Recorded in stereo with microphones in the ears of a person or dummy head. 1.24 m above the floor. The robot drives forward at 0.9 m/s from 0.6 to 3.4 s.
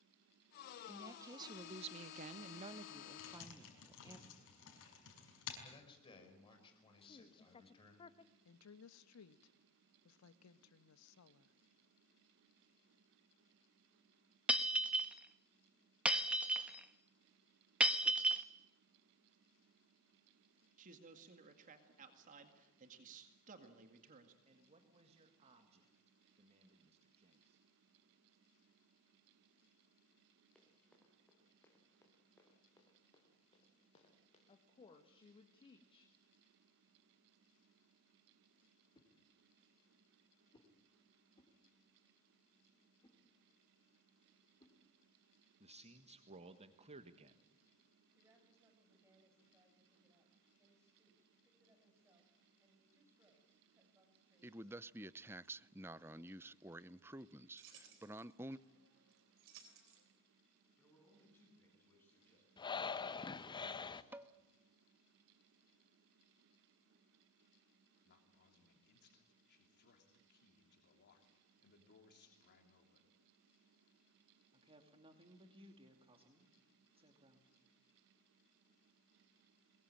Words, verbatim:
In that case, you will lose me again, and none of you will find me forever. The next day, March twenty-sixth, I returned. Perfect. Entering a street was like entering a cellar. She is no sooner attracted outside than she stubbornly returns. And what was your object? Demanded Mister Jenks. Of course, she would teach. The scene swirled and cleared again. He wrapped his knuckles again as he tried to pick it up. Then he stooped, picked it up himself, and with two throws, cut Buck's trays. It would thus be a tax not on use or improvements, but on own. There were only two things which suggested. Not pausing an instant, she thrust the key into the lock, and the door sprang open. I care for nothing but you, dear cousin, said Ralph.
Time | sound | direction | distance
0.9 | a woman speaking | 15° right (ahead or behind) | 1.4 m
3.2 | typing on a keyboard | 75° left (ahead or behind) | 5.5 m
5.6 | a man speaking | 25° left (ahead or behind) | 5.5 m
7.0 | a woman speaking | 25° left (ahead or behind) | 1.1 m
8.4 | a woman speaking | 80° left | 1.0 m
14.5 | breaking glass | 10° right (ahead or behind) | 0.9 m
20.8 | a man speaking | 40° right (ahead or behind) | 2.0 m
24.4 | a man speaking | 35° right (ahead or behind) | 2 m
30.6 | running footsteps | centre (ahead or behind) | 5.5 m
34.5 | a woman speaking | 25° left (ahead or behind) | 1.5 m
39.0 | a whoosh | 20° left (ahead or behind) | 3.5 m
45.6 | a man speaking | 35° right (ahead or behind) | 1.3 m
48.1 | a woman speaking | 15° right (ahead or behind) | 6 m
54.4 | a man speaking | 15° right (ahead or behind) | 0.5 m
57.6 | keys jangling | 75° right (ahead or behind) | 4 m
60.8 | a man speaking | 10° left (ahead or behind) | 9 m
62.6 | breathing | 20° left (ahead or behind) | 0.8 m
64.1 | dishes clattering | 15° right (ahead or behind) | 1.0 m
68.0 | a man speaking | 50° left (ahead or behind) | 3 m
74.5 | a woman speaking | 30° right (ahead or behind) | 2.5 m